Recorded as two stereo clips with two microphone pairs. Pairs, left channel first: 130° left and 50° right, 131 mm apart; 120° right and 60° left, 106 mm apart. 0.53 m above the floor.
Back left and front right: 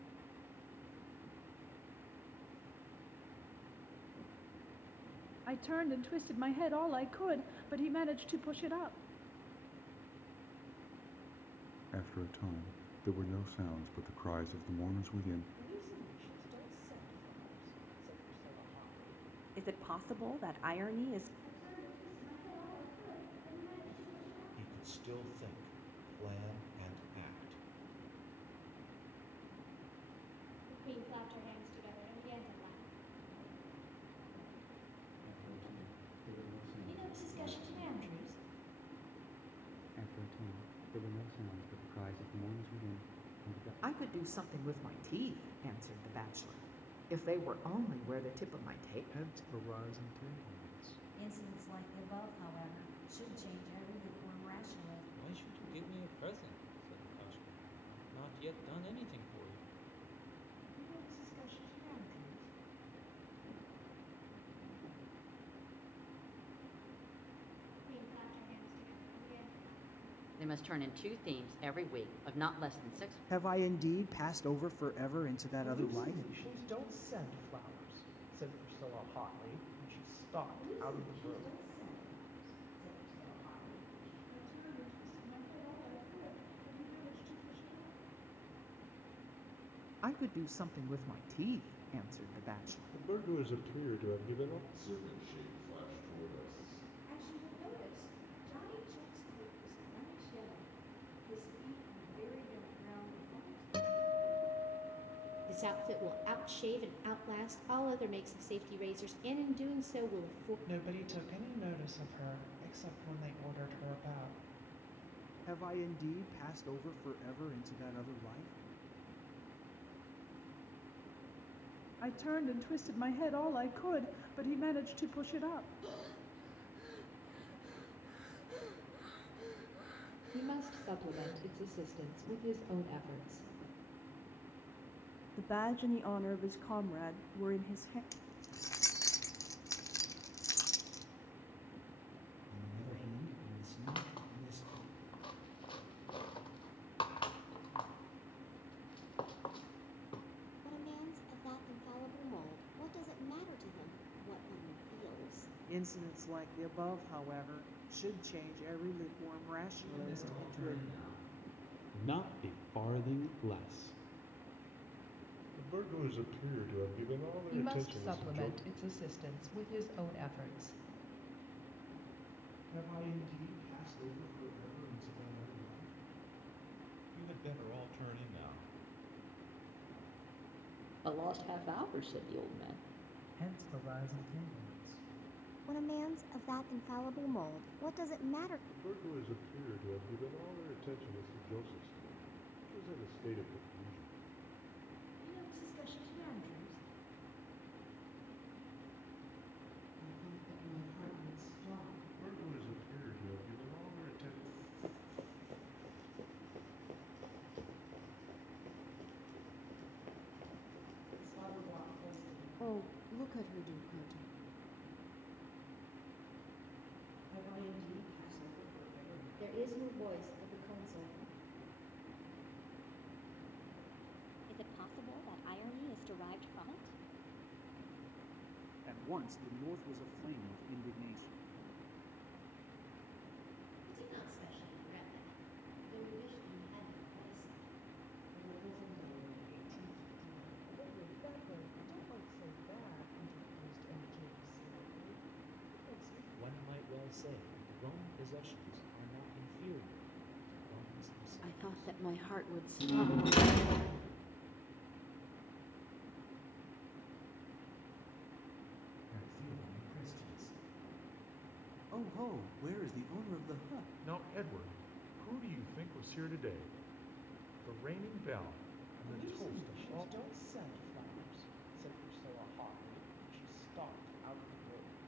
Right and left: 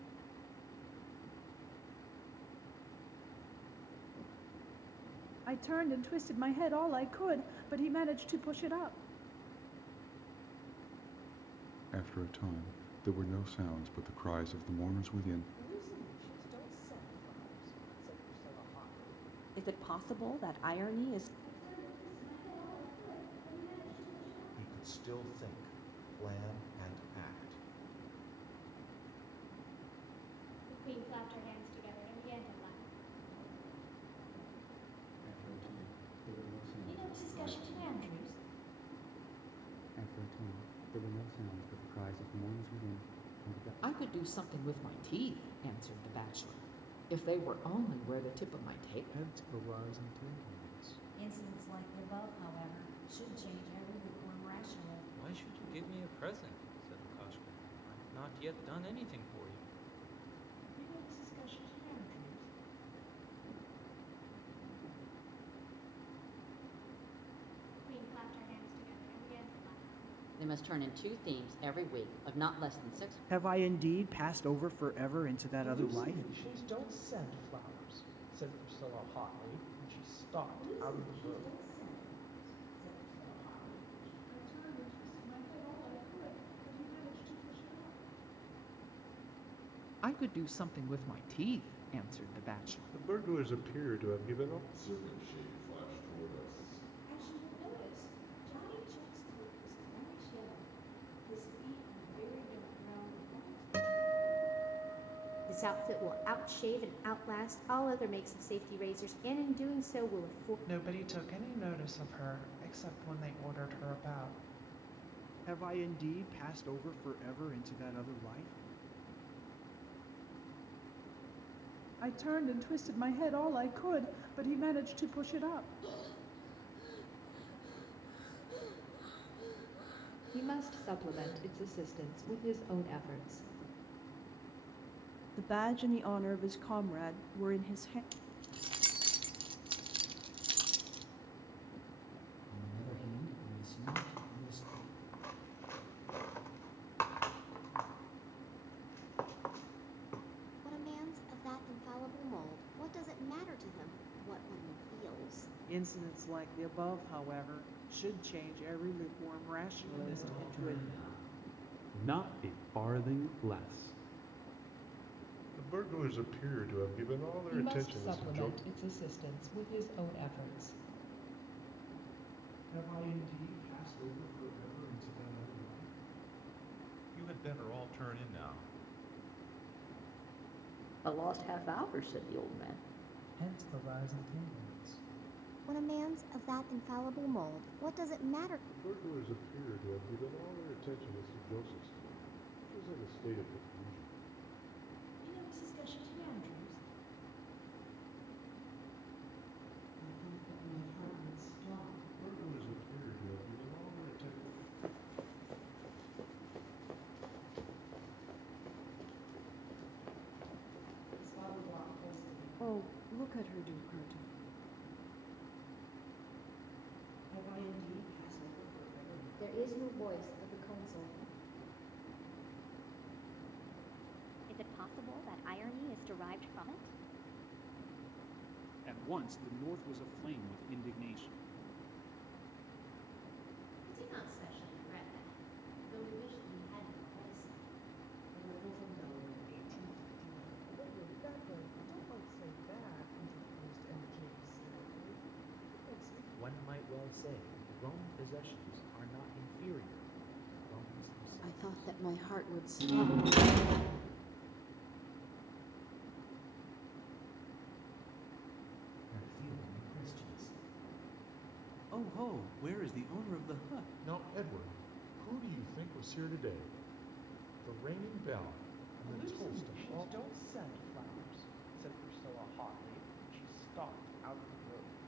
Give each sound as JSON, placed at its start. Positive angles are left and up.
{"t": 5.5, "sound": "a woman speaking", "azimuth_deg": 15, "distance_m": 0.9}
{"t": 11.9, "sound": "a man speaking", "azimuth_deg": 175, "distance_m": 0.9}
{"t": 15.6, "sound": "a woman speaking", "azimuth_deg": -65, "distance_m": 3.0}
{"t": 19.6, "sound": "a woman speaking", "azimuth_deg": -115, "distance_m": 1.0}
{"t": 21.4, "sound": "a woman speaking", "azimuth_deg": -120, "distance_m": 7.0}
{"t": 24.6, "sound": "a man speaking", "azimuth_deg": -75, "distance_m": 2.5}
{"t": 30.7, "sound": "a woman speaking", "azimuth_deg": -90, "distance_m": 4.0}
{"t": 35.2, "sound": "a man speaking", "azimuth_deg": -35, "distance_m": 9.0}
{"t": 36.9, "sound": "a woman speaking", "azimuth_deg": -85, "distance_m": 4.5}
{"t": 40.0, "sound": "a man speaking", "azimuth_deg": -160, "distance_m": 1.2}
{"t": 43.8, "sound": "a woman speaking", "azimuth_deg": -115, "distance_m": 1.6}
{"t": 49.1, "sound": "a man speaking", "azimuth_deg": 50, "distance_m": 1.1}
{"t": 51.2, "sound": "a woman speaking", "azimuth_deg": -165, "distance_m": 4.5}
{"t": 55.1, "sound": "a man speaking", "azimuth_deg": 150, "distance_m": 1.9}
{"t": 60.8, "sound": "a woman speaking", "azimuth_deg": -120, "distance_m": 4.0}
{"t": 67.7, "sound": "a woman speaking", "azimuth_deg": -35, "distance_m": 6.0}
{"t": 70.4, "sound": "a woman speaking", "azimuth_deg": 30, "distance_m": 1.5}
{"t": 73.3, "sound": "a man speaking", "azimuth_deg": 105, "distance_m": 0.7}
{"t": 75.6, "sound": "a woman speaking", "azimuth_deg": 20, "distance_m": 3.0}
{"t": 80.6, "sound": "a woman speaking", "azimuth_deg": -135, "distance_m": 6.0}
{"t": 84.3, "sound": "a woman speaking", "azimuth_deg": -75, "distance_m": 7.5}
{"t": 90.0, "sound": "a woman speaking", "azimuth_deg": -60, "distance_m": 0.7}
{"t": 92.9, "sound": "a man speaking", "azimuth_deg": 150, "distance_m": 1.7}
{"t": 94.7, "sound": "a man speaking", "azimuth_deg": -100, "distance_m": 9.5}
{"t": 97.1, "sound": "a woman speaking", "azimuth_deg": -130, "distance_m": 10.0}
{"t": 103.7, "sound": "a guitar", "azimuth_deg": -5, "distance_m": 2.5}
{"t": 105.5, "sound": "a woman speaking", "azimuth_deg": -55, "distance_m": 1.2}
{"t": 110.7, "sound": "a woman speaking", "azimuth_deg": -35, "distance_m": 3.0}
{"t": 115.5, "sound": "a man speaking", "azimuth_deg": 170, "distance_m": 0.8}
{"t": 122.0, "sound": "a woman speaking", "azimuth_deg": 80, "distance_m": 1.4}
{"t": 125.8, "sound": "breathing", "azimuth_deg": -135, "distance_m": 1.9}
{"t": 130.3, "sound": "a woman speaking", "azimuth_deg": -30, "distance_m": 1.7}
{"t": 135.4, "sound": "a woman speaking", "azimuth_deg": 165, "distance_m": 0.8}
{"t": 138.1, "sound": "keys jangling", "azimuth_deg": 70, "distance_m": 0.7}
{"t": 142.5, "sound": "a man speaking", "azimuth_deg": -80, "distance_m": 3.5}
{"t": 143.9, "sound": "scissors", "azimuth_deg": 175, "distance_m": 1.2}
{"t": 150.6, "sound": "a woman speaking", "azimuth_deg": 160, "distance_m": 1.5}
{"t": 155.7, "sound": "a woman speaking", "azimuth_deg": 5, "distance_m": 1.1}
{"t": 159.8, "sound": "a man speaking", "azimuth_deg": -110, "distance_m": 8.5}
{"t": 161.9, "sound": "a man speaking", "azimuth_deg": 130, "distance_m": 1.2}
{"t": 165.6, "sound": "a man speaking", "azimuth_deg": -30, "distance_m": 2.5}
{"t": 167.5, "sound": "a woman speaking", "azimuth_deg": -135, "distance_m": 2.5}
{"t": 172.7, "sound": "a man speaking", "azimuth_deg": -90, "distance_m": 7.5}
{"t": 177.2, "sound": "a man speaking", "azimuth_deg": -35, "distance_m": 2.0}
{"t": 181.0, "sound": "a man speaking", "azimuth_deg": -65, "distance_m": 1.7}
{"t": 183.4, "sound": "a man speaking", "azimuth_deg": 25, "distance_m": 3.0}
{"t": 185.7, "sound": "a woman speaking", "azimuth_deg": 85, "distance_m": 0.7}
{"t": 188.7, "sound": "a man speaking", "azimuth_deg": -150, "distance_m": 1.5}
{"t": 195.2, "sound": "a woman speaking", "azimuth_deg": -155, "distance_m": 6.0}
{"t": 200.0, "sound": "a woman speaking", "azimuth_deg": -115, "distance_m": 9.0}
{"t": 202.1, "sound": "a man speaking", "azimuth_deg": -135, "distance_m": 4.5}
{"t": 204.4, "sound": "running footsteps", "azimuth_deg": -10, "distance_m": 1.4}
{"t": 211.2, "sound": "a woman speaking", "azimuth_deg": -95, "distance_m": 8.5}
{"t": 212.6, "sound": "a woman speaking", "azimuth_deg": 180, "distance_m": 1.1}
{"t": 217.3, "sound": "a man speaking", "azimuth_deg": -100, "distance_m": 8.5}
{"t": 219.4, "sound": "a woman speaking", "azimuth_deg": -75, "distance_m": 2.5}
{"t": 224.5, "sound": "a woman speaking", "azimuth_deg": 130, "distance_m": 1.3}
{"t": 228.8, "sound": "a man speaking", "azimuth_deg": -40, "distance_m": 0.8}
{"t": 233.9, "sound": "a woman speaking", "azimuth_deg": -50, "distance_m": 7.0}
{"t": 238.3, "sound": "a woman speaking", "azimuth_deg": -30, "distance_m": 8.5}
{"t": 240.8, "sound": "a woman speaking", "azimuth_deg": -175, "distance_m": 2.0}
{"t": 246.4, "sound": "a man speaking", "azimuth_deg": -50, "distance_m": 1.8}
{"t": 251.4, "sound": "a woman speaking", "azimuth_deg": -155, "distance_m": 1.6}
{"t": 252.8, "sound": "a door slam", "azimuth_deg": 85, "distance_m": 3.5}
{"t": 259.1, "sound": "a man speaking", "azimuth_deg": -165, "distance_m": 6.0}
{"t": 261.9, "sound": "a man speaking", "azimuth_deg": -20, "distance_m": 1.5}
{"t": 264.0, "sound": "a man speaking", "azimuth_deg": 25, "distance_m": 1.9}
{"t": 269.1, "sound": "a woman speaking", "azimuth_deg": -15, "distance_m": 2.5}